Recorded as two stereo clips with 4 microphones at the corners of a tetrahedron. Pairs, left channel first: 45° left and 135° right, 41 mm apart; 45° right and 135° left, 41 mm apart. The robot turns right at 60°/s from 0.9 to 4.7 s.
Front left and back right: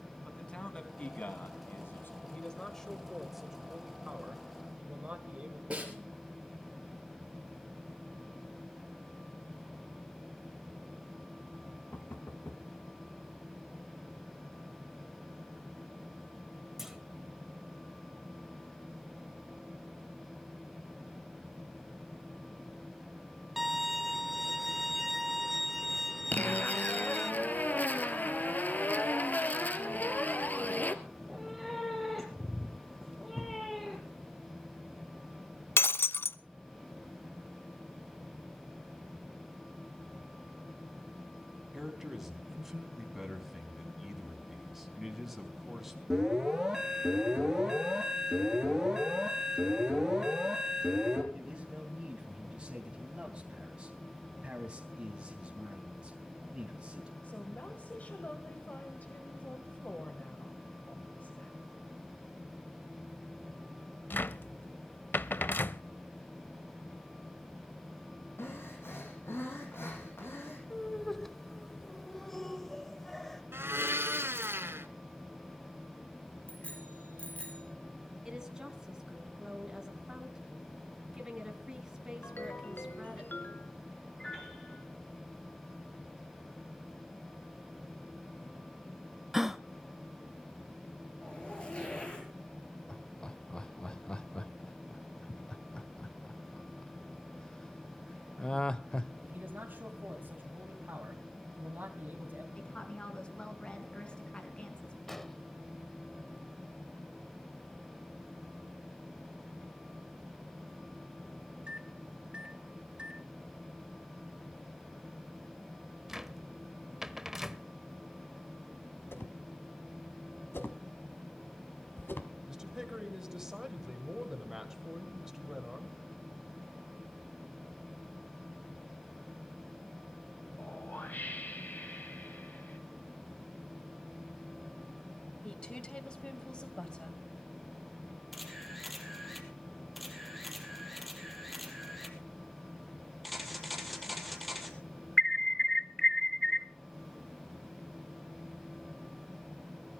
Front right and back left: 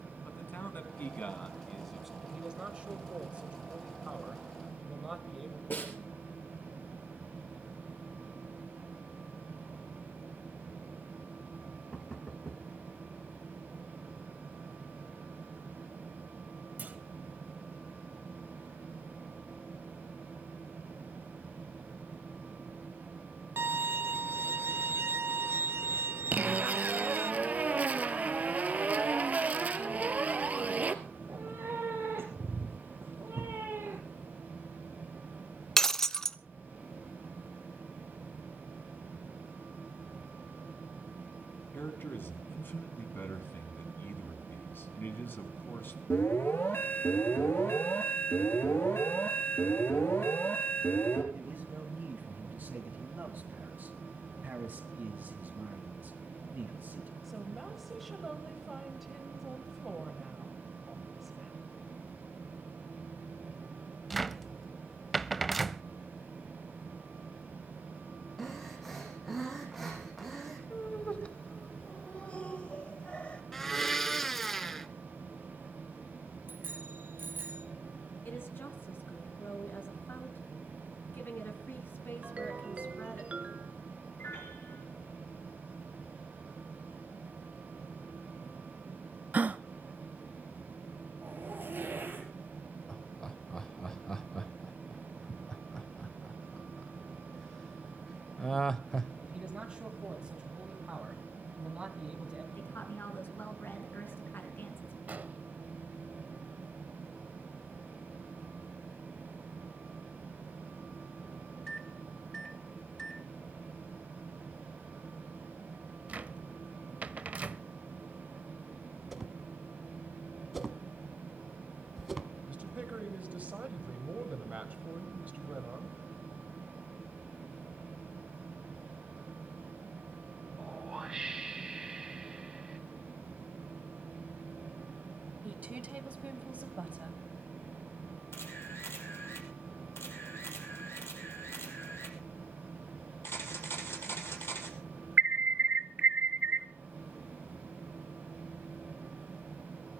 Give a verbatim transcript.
But the town of Iga is useful. He does not show forth such holy power, he will not be able to. Character is an infinitely better thing than either of these, and it is, of course, there is no need for him to say that he loves Paris. Paris is his mind's legal city. So Mousy shall only find him on the floor now. It is just as good grown as a fountain, giving it a free space where it can spread it. He does not show forth such holy power, he will not be able to... They taught me all those well-bred aristocratic dances. Mister Pickering is decidedly more than a match for you, Mister Glenarm. Heat two tablespoonfuls of butter.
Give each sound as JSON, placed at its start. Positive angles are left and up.
{"t": 0.2, "sound": "a man speaking", "azimuth_deg": -20, "distance_m": 3.0}
{"t": 2.2, "sound": "a man speaking", "azimuth_deg": 75, "distance_m": 1.7}
{"t": 5.7, "sound": "a snare drum", "azimuth_deg": -80, "distance_m": 7.0}
{"t": 11.9, "sound": "knocking", "azimuth_deg": 25, "distance_m": 2.0}
{"t": 16.8, "sound": "a clunk", "azimuth_deg": 145, "distance_m": 2.0}
{"t": 23.6, "sound": "a violin", "azimuth_deg": 135, "distance_m": 0.7}
{"t": 26.3, "sound": "a zipper", "azimuth_deg": 85, "distance_m": 1.4}
{"t": 31.1, "sound": "a cat meowing", "azimuth_deg": 130, "distance_m": 4.5}
{"t": 35.8, "sound": "breaking glass", "azimuth_deg": 35, "distance_m": 0.6}
{"t": 41.7, "sound": "a man speaking", "azimuth_deg": -55, "distance_m": 3.5}
{"t": 46.1, "sound": "an alarm", "azimuth_deg": -60, "distance_m": 5.0}
{"t": 51.3, "sound": "a man speaking", "azimuth_deg": 165, "distance_m": 3.0}
{"t": 57.2, "sound": "a woman speaking", "azimuth_deg": 45, "distance_m": 1.7}
{"t": 64.1, "sound": "a cupboard door", "azimuth_deg": 40, "distance_m": 0.6}
{"t": 68.4, "sound": "breathing", "azimuth_deg": 40, "distance_m": 6.5}
{"t": 70.7, "sound": "laughter", "azimuth_deg": -35, "distance_m": 1.6}
{"t": 73.5, "sound": "a blender", "azimuth_deg": -125, "distance_m": 1.0}
{"t": 76.5, "sound": "a bicycle bell", "azimuth_deg": 100, "distance_m": 5.5}
{"t": 78.2, "sound": "a woman speaking", "azimuth_deg": -65, "distance_m": 3.0}
{"t": 82.2, "sound": "a ringtone", "azimuth_deg": 80, "distance_m": 1.4}
{"t": 84.2, "sound": "a piano", "azimuth_deg": -35, "distance_m": 6.5}
{"t": 89.3, "sound": "a gasp", "azimuth_deg": 145, "distance_m": 0.7}
{"t": 91.2, "sound": "a zipper", "azimuth_deg": 105, "distance_m": 5.5}
{"t": 92.9, "sound": "laughter", "azimuth_deg": 5, "distance_m": 0.9}
{"t": 99.2, "sound": "a man speaking", "azimuth_deg": -165, "distance_m": 2.5}
{"t": 102.5, "sound": "a woman speaking", "azimuth_deg": -20, "distance_m": 3.5}
{"t": 105.1, "sound": "an explosion", "azimuth_deg": 125, "distance_m": 1.0}
{"t": 111.7, "sound": "a microwave", "azimuth_deg": -105, "distance_m": 0.7}
{"t": 116.1, "sound": "a cupboard door", "azimuth_deg": 150, "distance_m": 0.8}
{"t": 119.1, "sound": "a whoosh", "azimuth_deg": 50, "distance_m": 1.6}
{"t": 122.5, "sound": "a man speaking", "azimuth_deg": 155, "distance_m": 1.7}
{"t": 130.6, "sound": "a whoosh", "azimuth_deg": 65, "distance_m": 2.5}
{"t": 135.4, "sound": "a woman speaking", "azimuth_deg": 100, "distance_m": 2.0}
{"t": 138.3, "sound": "a camera shutter", "azimuth_deg": -50, "distance_m": 3.0}
{"t": 145.2, "sound": "an alarm", "azimuth_deg": 115, "distance_m": 0.9}